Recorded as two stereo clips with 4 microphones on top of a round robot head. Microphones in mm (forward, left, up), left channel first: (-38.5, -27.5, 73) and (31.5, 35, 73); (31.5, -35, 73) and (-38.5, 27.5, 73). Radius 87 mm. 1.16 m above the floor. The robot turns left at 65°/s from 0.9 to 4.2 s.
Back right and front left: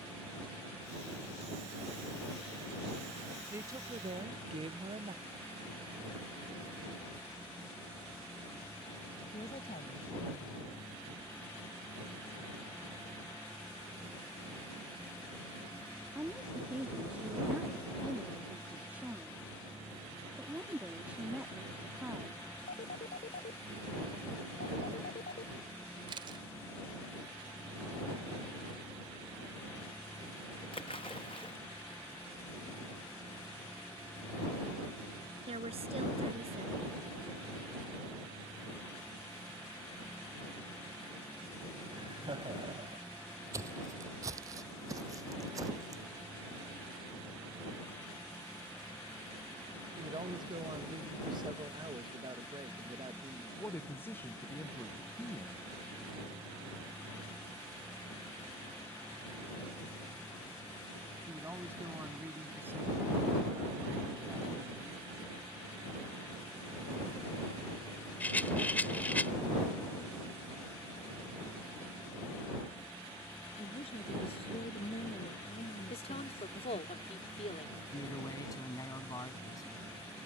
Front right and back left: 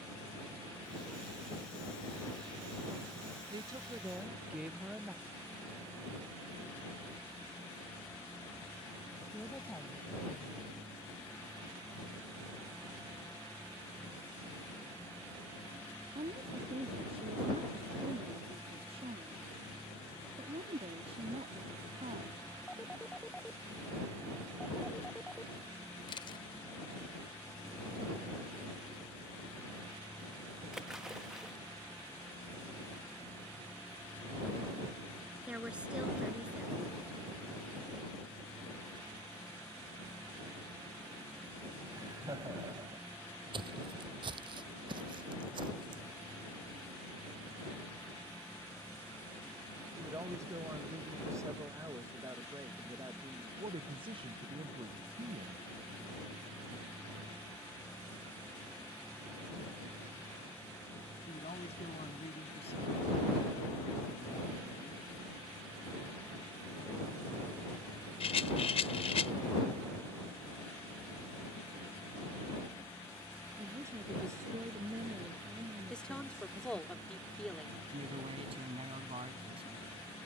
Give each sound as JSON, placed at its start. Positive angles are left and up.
{"t": 3.5, "sound": "a woman speaking", "azimuth_deg": 105}
{"t": 9.3, "sound": "a woman speaking", "azimuth_deg": -115}
{"t": 16.1, "sound": "a woman speaking", "azimuth_deg": 115}
{"t": 22.7, "sound": "a phone ringing", "azimuth_deg": -130}
{"t": 26.1, "sound": "a camera shutter", "azimuth_deg": 0}
{"t": 30.7, "sound": "a splash", "azimuth_deg": -140}
{"t": 35.5, "sound": "a woman speaking", "azimuth_deg": 60}
{"t": 41.9, "sound": "laughter", "azimuth_deg": 85}
{"t": 43.5, "sound": "footsteps", "azimuth_deg": 100}
{"t": 50.0, "sound": "a man speaking", "azimuth_deg": 80}
{"t": 53.6, "sound": "a man speaking", "azimuth_deg": 155}
{"t": 61.3, "sound": "a man speaking", "azimuth_deg": -30}
{"t": 68.2, "sound": "a rattle", "azimuth_deg": -65}
{"t": 73.6, "sound": "a woman speaking", "azimuth_deg": -160}
{"t": 75.9, "sound": "a woman speaking", "azimuth_deg": -125}
{"t": 77.9, "sound": "a man speaking", "azimuth_deg": 165}